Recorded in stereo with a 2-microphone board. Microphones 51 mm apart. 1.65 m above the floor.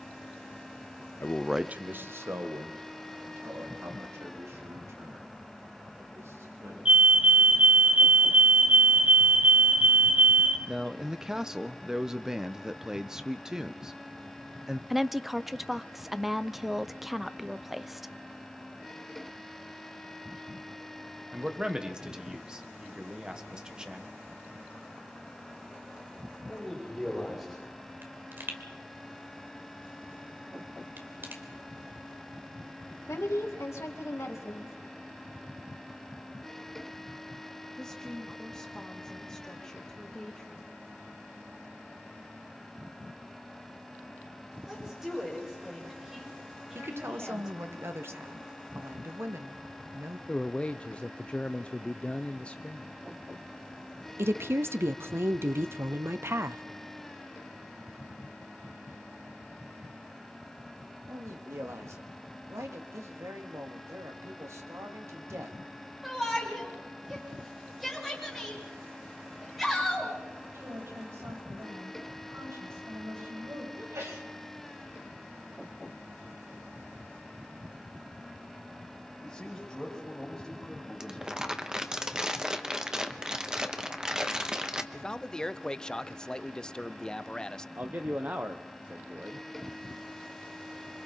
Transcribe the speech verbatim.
I will write to Missus Selwyn and tell her how much I wish in return that Missus Turner. Now, in the castle, there was a band that played sweet tunes. And an empty cartridge box a man killed cannot be replaced. And what remedies did he use? Eagerly asked Mister Chen. Then he realized remedies and strengthening medicines. This dream corresponds in its structure to a daydream. Let's do it, exclaimed Keith. He could tell us only what the others had. A land of women. No. There were wagers that the Germans would be done in the spring. It appears to be a plain duty thrown in my path. Then he realized, right at this very moment, there are people starving to death. Who are you? Get, get away from me! No! George heard something down, conscious of a rushing room. It seems dreadful and almost incredible, doesn't it? We found that the earthquake shock had slightly disturbed the apparatus. I'll give you an hour, said George.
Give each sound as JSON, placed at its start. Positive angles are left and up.
{"t": 1.2, "sound": "a man speaking", "side_deg": 50, "distance_m": 0.5}
{"t": 6.8, "sound": "a fire alarm", "side_deg": -25, "distance_m": 1.3}
{"t": 10.7, "sound": "a man speaking", "side_deg": -15, "distance_m": 0.5}
{"t": 14.9, "sound": "a woman speaking", "side_deg": -5, "distance_m": 0.5}
{"t": 21.3, "sound": "a man speaking", "side_deg": -15, "distance_m": 1.6}
{"t": 26.4, "sound": "a man speaking", "side_deg": 0, "distance_m": 6.5}
{"t": 28.0, "sound": "a pop", "side_deg": -45, "distance_m": 2.5}
{"t": 33.1, "sound": "a woman speaking", "side_deg": 75, "distance_m": 2.0}
{"t": 37.8, "sound": "a woman speaking", "side_deg": 10, "distance_m": 1.9}
{"t": 44.7, "sound": "a woman speaking", "side_deg": -10, "distance_m": 6.5}
{"t": 46.8, "sound": "a woman speaking", "side_deg": -55, "distance_m": 1.1}
{"t": 50.3, "sound": "a man speaking", "side_deg": 20, "distance_m": 0.5}
{"t": 54.2, "sound": "a woman speaking", "side_deg": -55, "distance_m": 0.5}
{"t": 61.1, "sound": "a man speaking", "side_deg": -75, "distance_m": 2.0}
{"t": 66.0, "sound": "a shout", "side_deg": 0, "distance_m": 7.5}
{"t": 70.5, "sound": "a woman speaking", "side_deg": -70, "distance_m": 9.0}
{"t": 73.8, "sound": "a sneeze", "side_deg": -70, "distance_m": 4.0}
{"t": 79.2, "sound": "a man speaking", "side_deg": 10, "distance_m": 7.5}
{"t": 81.0, "sound": "crumpling", "side_deg": -15, "distance_m": 1.1}
{"t": 84.9, "sound": "a man speaking", "side_deg": 15, "distance_m": 0.5}
{"t": 87.8, "sound": "a man speaking", "side_deg": -40, "distance_m": 0.8}